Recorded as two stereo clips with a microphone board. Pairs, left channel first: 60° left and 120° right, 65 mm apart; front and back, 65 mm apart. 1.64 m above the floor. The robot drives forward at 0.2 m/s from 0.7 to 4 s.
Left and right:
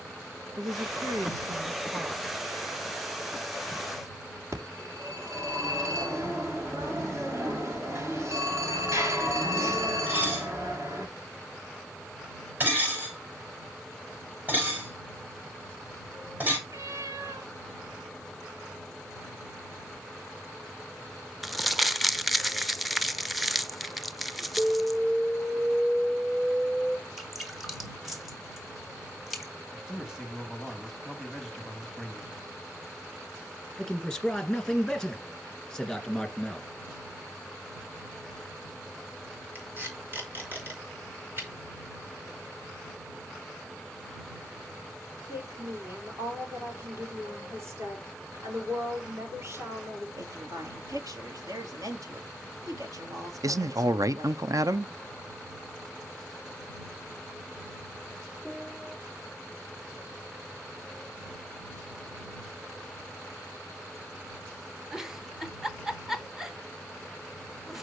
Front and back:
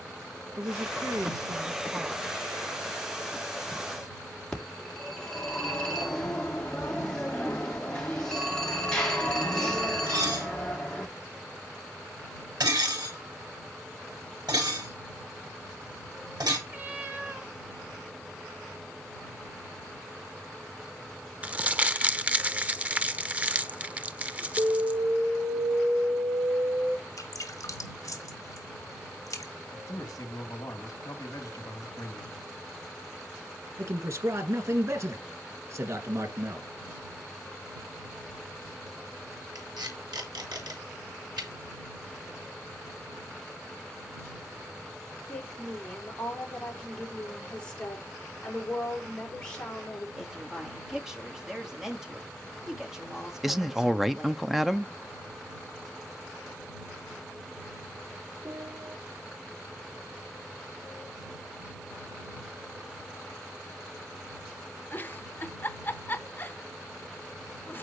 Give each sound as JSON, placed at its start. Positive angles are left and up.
{"t": 0.6, "sound": "a woman speaking", "azimuth_deg": -140, "distance_m": 1.4}
{"t": 4.5, "sound": "a phone ringing", "azimuth_deg": -80, "distance_m": 3.0}
{"t": 10.1, "sound": "dishes clattering", "azimuth_deg": 175, "distance_m": 7.5}
{"t": 16.7, "sound": "a cat meowing", "azimuth_deg": -115, "distance_m": 2.5}
{"t": 21.4, "sound": "crumpling", "azimuth_deg": 150, "distance_m": 0.7}
{"t": 24.6, "sound": "an alarm", "azimuth_deg": 150, "distance_m": 5.0}
{"t": 27.2, "sound": "dripping", "azimuth_deg": -35, "distance_m": 2.0}
{"t": 29.7, "sound": "a man speaking", "azimuth_deg": -35, "distance_m": 3.5}
{"t": 33.8, "sound": "a man speaking", "azimuth_deg": 145, "distance_m": 2.0}
{"t": 39.5, "sound": "tape being pulled", "azimuth_deg": 180, "distance_m": 6.0}
{"t": 45.3, "sound": "a woman speaking", "azimuth_deg": -75, "distance_m": 5.5}
{"t": 50.2, "sound": "a woman speaking", "azimuth_deg": -95, "distance_m": 3.0}
{"t": 53.4, "sound": "a man speaking", "azimuth_deg": -90, "distance_m": 0.7}
{"t": 58.5, "sound": "a piano", "azimuth_deg": 150, "distance_m": 5.0}
{"t": 64.9, "sound": "a giggle", "azimuth_deg": -40, "distance_m": 0.9}